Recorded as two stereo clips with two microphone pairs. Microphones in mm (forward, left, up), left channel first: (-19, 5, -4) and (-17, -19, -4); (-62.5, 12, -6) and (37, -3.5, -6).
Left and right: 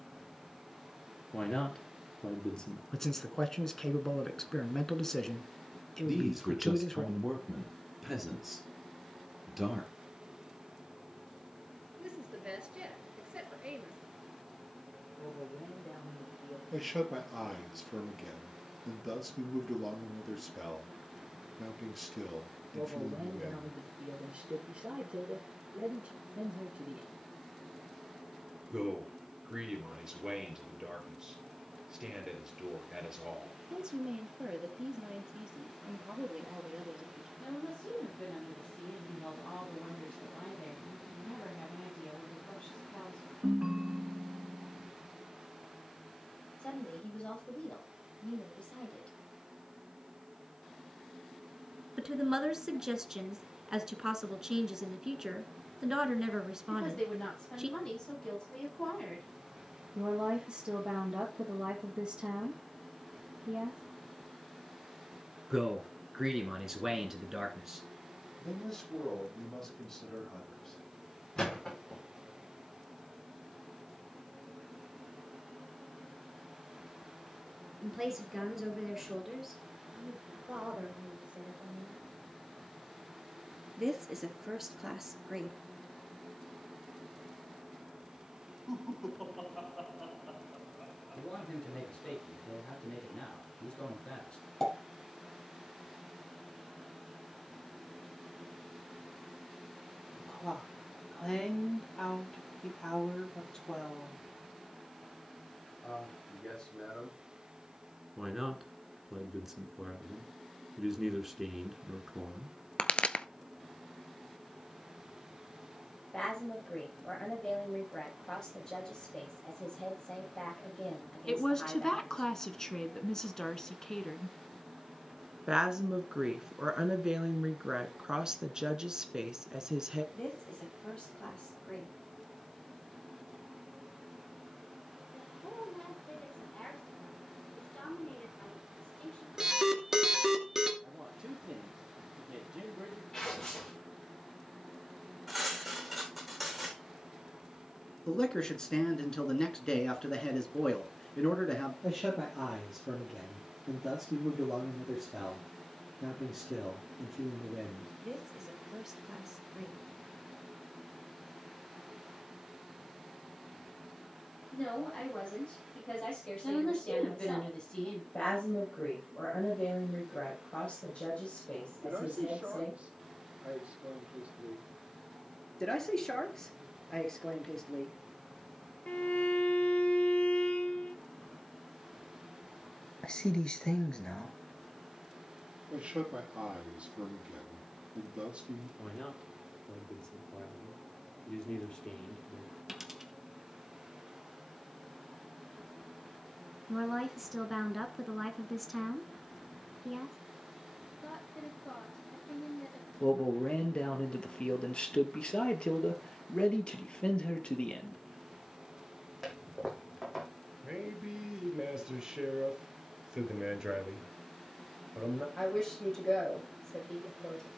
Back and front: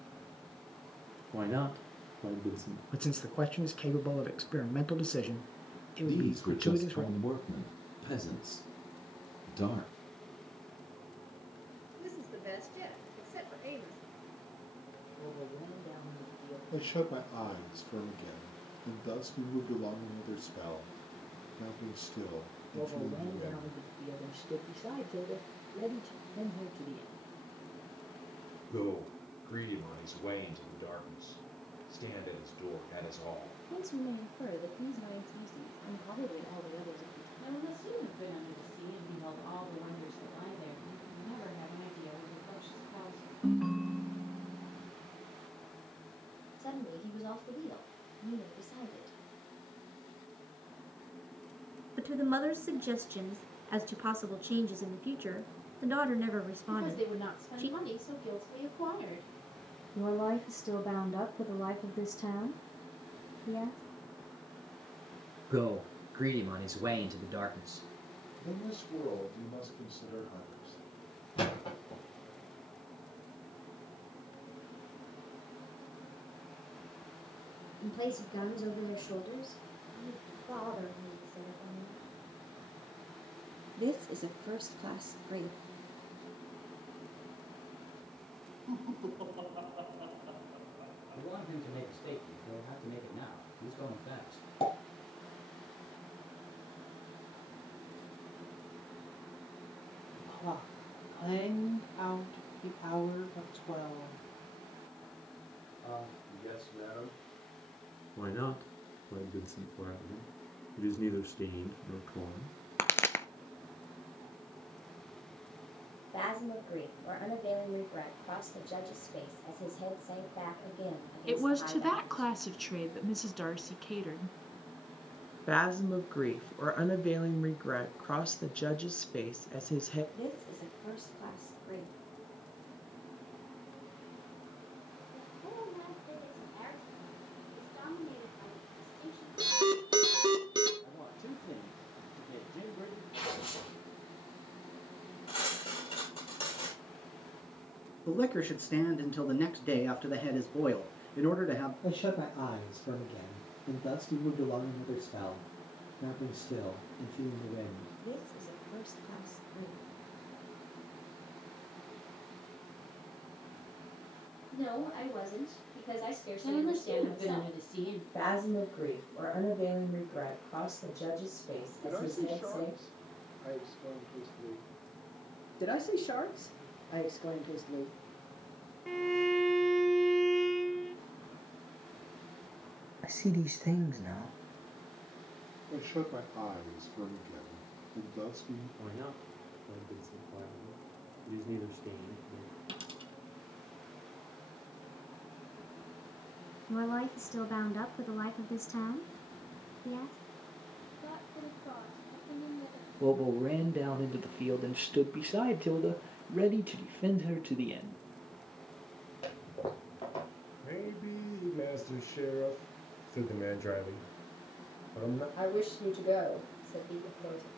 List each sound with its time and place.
1.3 s a man speaking: 50° left, 2.5 m
2.9 s a man speaking: 115° left, 1.1 m
6.0 s a man speaking: 170° right, 2.5 m
12.0 s a woman speaking: 60° right, 2.5 m
15.2 s a man speaking: 120° left, 5.5 m
16.7 s a man speaking: straight behind, 2.5 m
22.7 s a man speaking: 90° right, 2 m
28.7 s a man speaking: 150° right, 3 m
33.7 s a woman speaking: 140° right, 3 m
37.4 s a woman speaking: 120° left, 8 m
43.4 s a ringtone: 95° right, 0.8 m
46.6 s a woman speaking: 125° left, 5 m
52.0 s a woman speaking: 50° right, 1.4 m
56.7 s a woman speaking: 145° left, 8.5 m
60.0 s a woman speaking: 135° right, 3.5 m
65.5 s a man speaking: 25° right, 1.3 m
68.4 s a man speaking: 160° left, 6 m
71.4 s a thud: 145° left, 8 m
77.8 s a woman speaking: 165° right, 3 m
79.9 s a woman speaking: 70° right, 3.5 m
83.8 s a woman speaking: 20° right, 2.5 m
88.7 s laughter: straight ahead, 4 m
91.2 s a man speaking: 135° left, 8 m
94.6 s a pop: 155° left, 5 m
100.2 s a woman speaking: 155° left, 3.5 m
105.8 s a man speaking: 145° left, 7.5 m
108.2 s a man speaking: 155° right, 1.9 m
112.8 s a pop: 110° left, 0.6 m
116.1 s a woman speaking: 145° left, 7.5 m
121.3 s a woman speaking: 85° left, 1.1 m
125.5 s a woman speaking: 120° right, 1.2 m
130.1 s a woman speaking: 135° left, 9 m
135.1 s a woman speaking: 130° left, 4 m
139.4 s an alarm: 20° right, 2 m
140.8 s a man speaking: 135° right, 3 m
143.1 s tearing paper: 150° left, 7.5 m
145.3 s cutlery clinking: 175° right, 4.5 m
148.1 s a man speaking: 115° left, 1.7 m
151.8 s a man speaking: 170° left, 3 m
158.0 s a woman speaking: 160° right, 3.5 m
164.5 s a woman speaking: 125° left, 7.5 m
166.4 s a woman speaking: 145° left, 7 m
168.1 s a woman speaking: 115° left, 6 m
171.8 s a man speaking: 95° right, 3.5 m
175.6 s a man speaking: 150° left, 2.5 m
178.9 s a violin: 85° left, 1.0 m
183.0 s a man speaking: 50° left, 1.7 m
185.7 s a man speaking: 65° right, 3 m
188.8 s a man speaking: 50° left, 3.5 m
192.7 s a dropped coin: 10° right, 1.4 m
196.7 s a woman speaking: 175° right, 1.3 m
201.0 s a woman speaking: 150° left, 2.5 m
203.0 s a man speaking: 60° left, 2 m
209.2 s a toilet flushing: 175° left, 3.5 m
210.6 s a man speaking: 140° right, 3 m
215.4 s a woman speaking: 155° left, 6.5 m